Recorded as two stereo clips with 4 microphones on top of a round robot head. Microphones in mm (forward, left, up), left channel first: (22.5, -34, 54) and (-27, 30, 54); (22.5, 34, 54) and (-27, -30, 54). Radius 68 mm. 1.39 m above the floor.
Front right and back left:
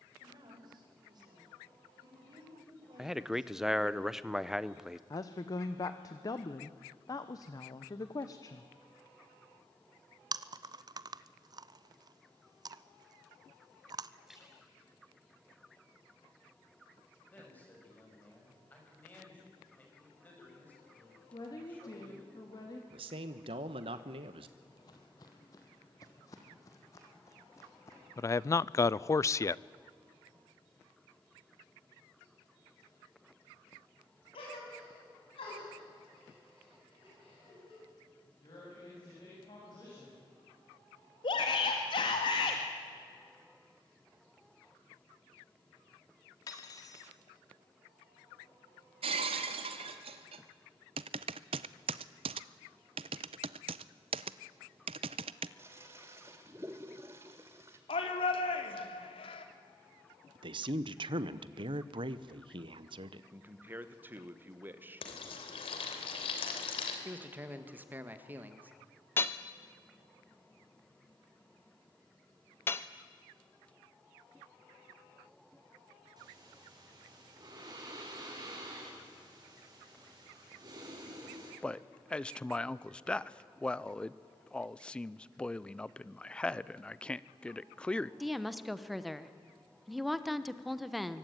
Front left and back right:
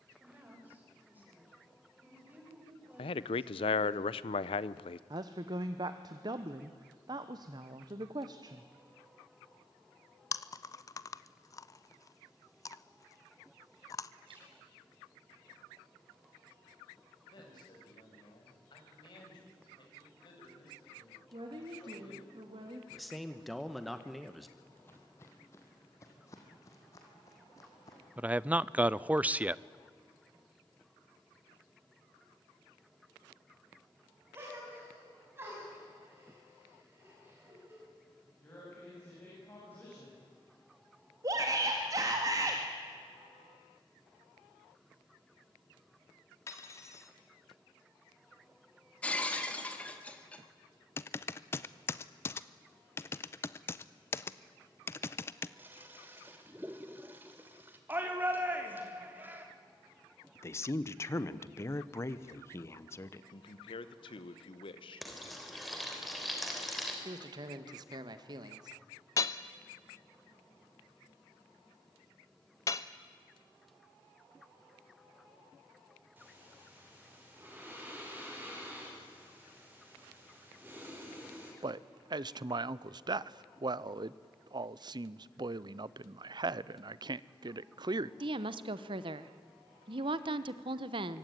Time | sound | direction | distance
0.2 | a woman speaking | 165° left | 7.5 m
3.0 | a man speaking | 40° left | 0.6 m
5.1 | a woman speaking | 95° right | 1.1 m
10.3 | chewing | 95° left | 0.8 m
14.3 | a splash | 145° right | 8.5 m
17.3 | a man speaking | 20° left | 6.5 m
21.3 | a woman speaking | 100° right | 2.5 m
22.9 | a man speaking | 145° left | 1.0 m
24.6 | footsteps | 15° right | 2 m
28.2 | a man speaking | 65° right | 0.5 m
34.3 | a gasp | 65° right | 8 m
38.4 | a woman speaking | 15° right | 7 m
41.2 | a shout | 80° right | 2 m
46.5 | cutlery clinking | 5° right | 1.9 m
49.0 | breaking glass | 125° left | 1.5 m
51.0 | typing on a keyboard | 115° left | 0.5 m
55.6 | a toilet flushing | 175° left | 1.2 m
57.9 | a shout | 60° right | 3.5 m
60.4 | a woman speaking | 110° left | 1.0 m
63.3 | a man speaking | 60° left | 1.4 m
65.0 | frying | 35° right | 3.5 m
67.0 | a man speaking | 165° right | 1.6 m
69.2 | hammering | 5° left | 0.5 m
76.2 | breathing | 165° left | 6 m
81.6 | a man speaking | 130° right | 0.7 m
88.2 | a woman speaking | 145° right | 1.1 m